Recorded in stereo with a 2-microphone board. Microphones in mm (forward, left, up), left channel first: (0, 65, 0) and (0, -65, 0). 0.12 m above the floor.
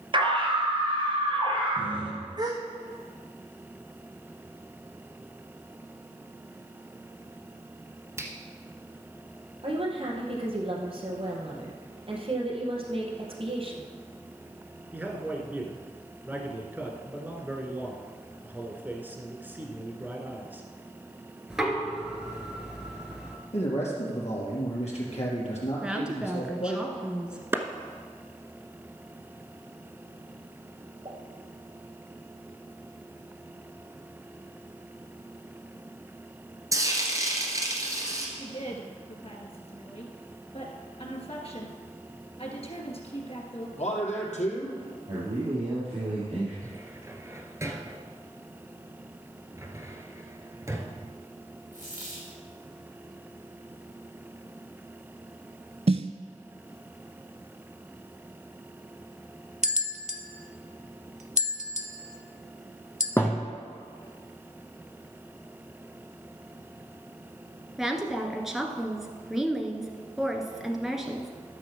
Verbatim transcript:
Are you unhappy because you love him so well, Mother, and feel that you must make expiation? He had a white beard, raggedly cut, but not very long, a hollow face and exceedingly bright eyes. In the rest of the volume, where Mister Caddy does not keep himself quite... He did, replied Missus But on reflection, I determined to keep back the... Father there too? I really am feeling anxious. Round about are chalk hills, green lanes, forests, and marshes.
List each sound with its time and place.
0.1 s a scream: 40° right (ahead or behind), 3 m
2.4 s a gasp: 35° right (ahead or behind), 1.6 m
8.2 s a finger snap: 20° right (ahead or behind), 1.3 m
9.6 s a woman speaking: 45° right (ahead or behind), 2.5 m
14.9 s a man speaking: 15° right (ahead or behind), 1.6 m
21.5 s knocking: 5° right (ahead or behind), 1.9 m
23.5 s a man speaking: 55° left (ahead or behind), 3.5 m
25.8 s a woman speaking: 5° right (ahead or behind), 1.2 m
27.5 s a clap: 15° right (ahead or behind), 0.9 m
31.1 s a pop: 45° right (ahead or behind), 2.5 m
36.7 s frying: 25° right (ahead or behind), 2 m
38.4 s a woman speaking: 50° left (ahead or behind), 2 m
43.8 s a man speaking: 60° left (ahead or behind), 3.5 m
45.1 s a man speaking: 60° right (ahead or behind), 3 m
46.6 s a cupboard door: 25° right (ahead or behind), 1.0 m
51.7 s a dropped coin: 80° right, 5 m
55.9 s a snare drum: 50° right (ahead or behind), 0.5 m
59.6 s a bell: 70° right (ahead or behind), 0.7 m
63.2 s a thud: 20° left (ahead or behind), 1.7 m
67.8 s a woman speaking: centre (ahead or behind), 1.4 m